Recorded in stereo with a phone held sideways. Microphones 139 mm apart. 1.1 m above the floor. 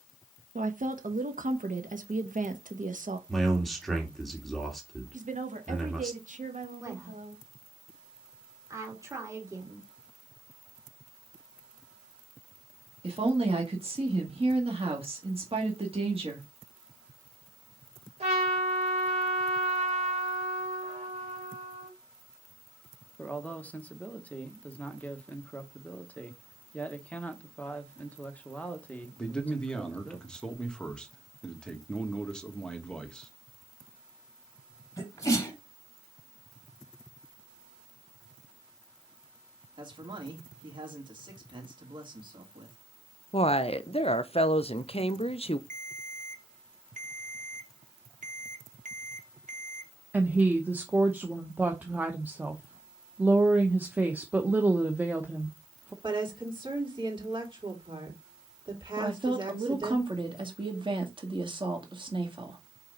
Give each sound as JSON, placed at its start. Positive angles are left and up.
{"t": 0.6, "sound": "a woman speaking", "side_deg": -70, "distance_m": 1.2}
{"t": 3.3, "sound": "a man speaking", "side_deg": 0, "distance_m": 2.5}
{"t": 5.1, "sound": "a woman speaking", "side_deg": -65, "distance_m": 1.5}
{"t": 6.8, "sound": "a woman speaking", "side_deg": -20, "distance_m": 2.5}
{"t": 13.0, "sound": "a woman speaking", "side_deg": -45, "distance_m": 1.7}
{"t": 18.2, "sound": "a trumpet", "side_deg": -50, "distance_m": 2.5}
{"t": 23.2, "sound": "a man speaking", "side_deg": 10, "distance_m": 1.1}
{"t": 29.2, "sound": "a man speaking", "side_deg": 5, "distance_m": 1.4}
{"t": 35.0, "sound": "a sneeze", "side_deg": 25, "distance_m": 2.5}
{"t": 39.8, "sound": "a man speaking", "side_deg": -35, "distance_m": 3.0}
{"t": 43.3, "sound": "a woman speaking", "side_deg": 45, "distance_m": 0.6}
{"t": 45.7, "sound": "a ringtone", "side_deg": -65, "distance_m": 1.3}
{"t": 50.1, "sound": "a woman speaking", "side_deg": -15, "distance_m": 0.8}
{"t": 56.0, "sound": "a woman speaking", "side_deg": -35, "distance_m": 3.0}
{"t": 59.0, "sound": "a woman speaking", "side_deg": -35, "distance_m": 2.0}